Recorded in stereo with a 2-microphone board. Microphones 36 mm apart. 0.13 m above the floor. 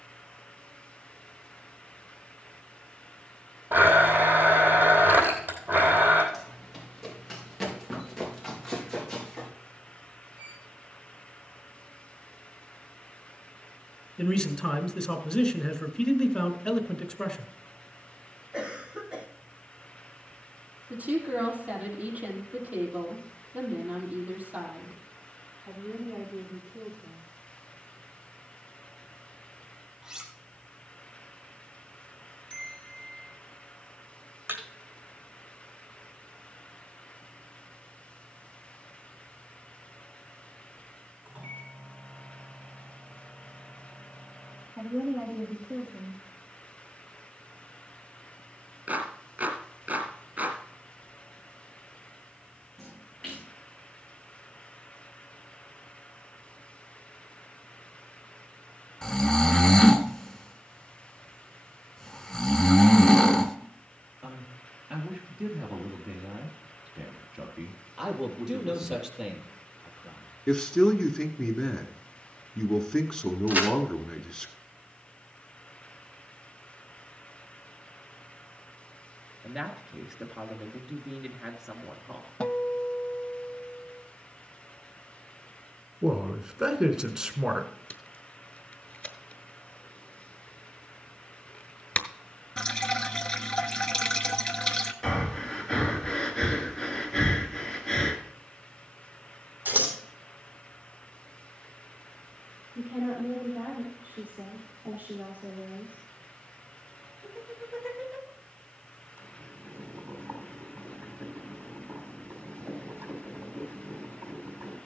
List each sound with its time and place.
3.7 s a blender: 70° right (ahead or behind), 2.5 m
6.3 s running footsteps: centre (ahead or behind), 4 m; by 9.5 s 15° left (ahead or behind), 6 m
10.4 s a violin: 40° right (ahead or behind), 3.5 m
14.2 s a man speaking: 25° left (ahead or behind), 1.4 m
18.5 s a cough: 25° right (ahead or behind), 7 m
20.9 s a woman speaking: 45° right (ahead or behind), 5 m
25.7 s a woman speaking: 20° right (ahead or behind), 5.5 m
30.0 s cutlery clinking: 20° right (ahead or behind), 2 m
32.5 s a bell: 20° left (ahead or behind), 4.5 m
34.5 s a thud: 85° right, 1.8 m
41.2 s a microwave: 40° right (ahead or behind), 5.5 m
44.8 s a woman speaking: 35° right (ahead or behind), 3 m
48.9 s a clap: 50° right (ahead or behind), 1.8 m
52.8 s a splash: 5° left (ahead or behind), 6.5 m
59.0 s snoring: 20° left (ahead or behind), 1.0 m
64.2 s a man speaking: 30° right (ahead or behind), 2 m
68.0 s a man speaking: 15° right (ahead or behind), 3 m
70.5 s a man speaking: 25° left (ahead or behind), 1.1 m
73.5 s a crack: 45° right (ahead or behind), 4.5 m
79.4 s a woman speaking: 15° right (ahead or behind), 1.6 m
82.4 s a guitar: 35° left (ahead or behind), 0.6 m
86.0 s a man speaking: 20° right (ahead or behind), 1.1 m
87.9 s tape being pulled: 45° left (ahead or behind), 0.9 m
92.6 s dripping: 20° left (ahead or behind), 0.7 m
95.0 s breathing: 20° left (ahead or behind), 1.7 m
99.7 s scissors: 60° right (ahead or behind), 3 m
102.8 s a woman speaking: 50° right (ahead or behind), 4 m
107.2 s laughter: 10° right (ahead or behind), 8 m
109.2 s boiling: 70° right (ahead or behind), 4 m